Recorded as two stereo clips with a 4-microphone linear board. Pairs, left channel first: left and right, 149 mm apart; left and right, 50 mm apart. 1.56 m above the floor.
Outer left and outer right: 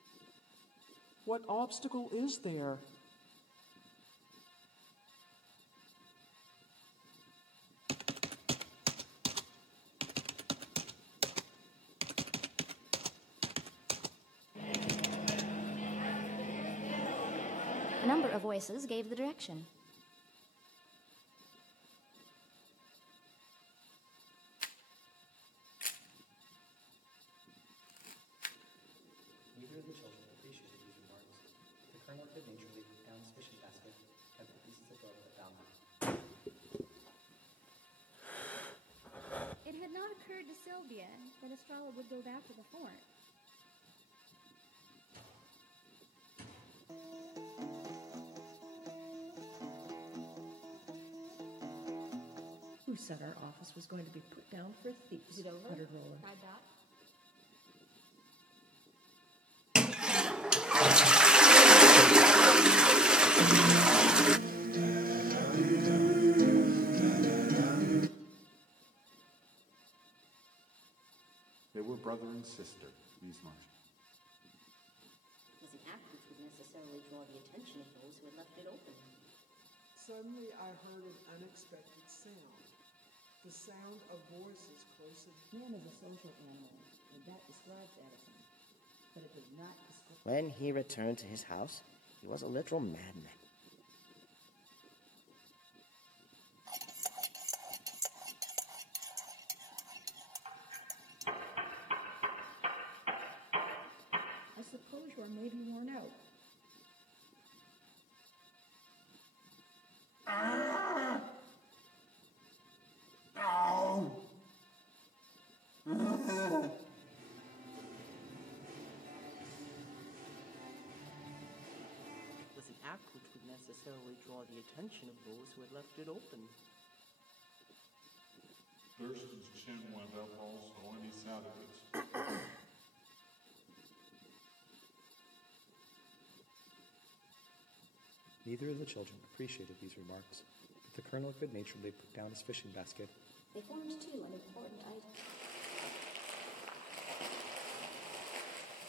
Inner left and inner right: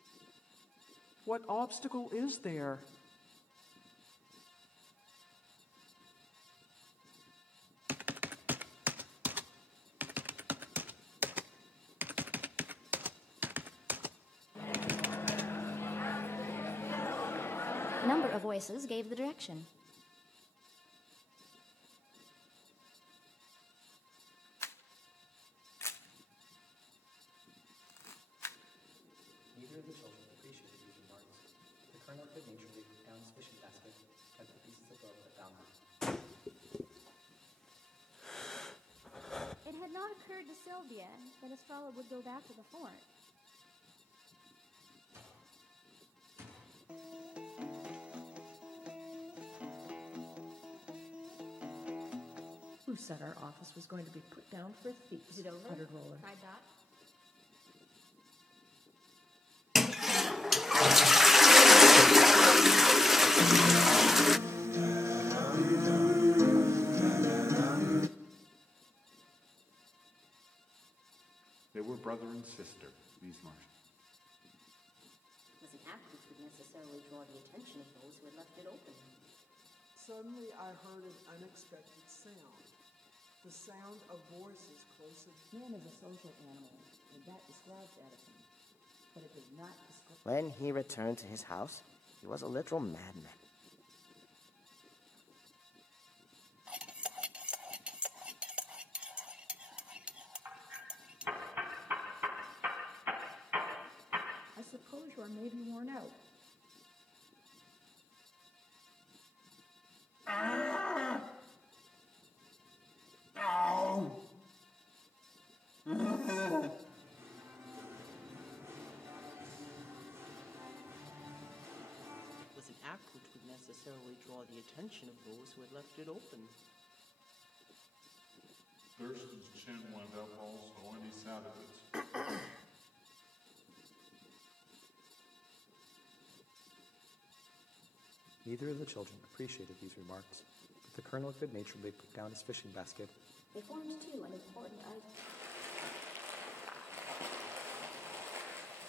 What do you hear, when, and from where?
1.3 s a woman speaking: 35° left (ahead or behind), 0.9 m
7.9 s typing on a keyboard: 40° right (ahead or behind), 0.5 m
14.6 s a microwave: 55° left (ahead or behind), 0.7 m
18.0 s a woman speaking: centre (ahead or behind), 0.6 m
24.6 s a camera shutter: 70° left (ahead or behind), 0.7 m
29.5 s a man speaking: 60° right (ahead or behind), 8.5 m
36.0 s breathing: 10° left (ahead or behind), 0.7 m
39.6 s a woman speaking: 80° right, 0.7 m
45.1 s an alarm clock: 80° right, 9 m
46.9 s a guitar: 25° right (ahead or behind), 0.9 m
52.9 s a woman speaking: 75° right (ahead or behind), 1.4 m
55.3 s a woman speaking: 35° right (ahead or behind), 1.7 m
59.8 s a toilet flushing: 5° right (ahead or behind), 0.6 m
63.4 s a guitar: 75° right (ahead or behind), 1.0 m
71.7 s a man speaking: 30° right (ahead or behind), 2 m
75.6 s a woman speaking: 60° right (ahead or behind), 4 m
80.0 s a woman speaking: 80° right, 2.5 m
85.5 s a woman speaking: 80° right, 1.8 m
90.2 s a man speaking: 70° left (ahead or behind), 0.5 m
96.7 s cutlery clinking: 25° right (ahead or behind), 0.7 m
100.5 s hammering: 45° right (ahead or behind), 5 m
104.6 s a woman speaking: 65° right (ahead or behind), 2 m
110.3 s a shout: 15° left (ahead or behind), 1.8 m
116.8 s singing: 75° right (ahead or behind), 4 m
122.5 s a woman speaking: 10° right (ahead or behind), 1.5 m
129.0 s a man speaking: 55° right (ahead or behind), 8 m
131.9 s throat clearing: 15° right (ahead or behind), 1.2 m
138.4 s a man speaking: 70° left (ahead or behind), 0.9 m
143.5 s a woman speaking: 40° left (ahead or behind), 5.5 m
145.1 s crumpling: 65° right (ahead or behind), 7 m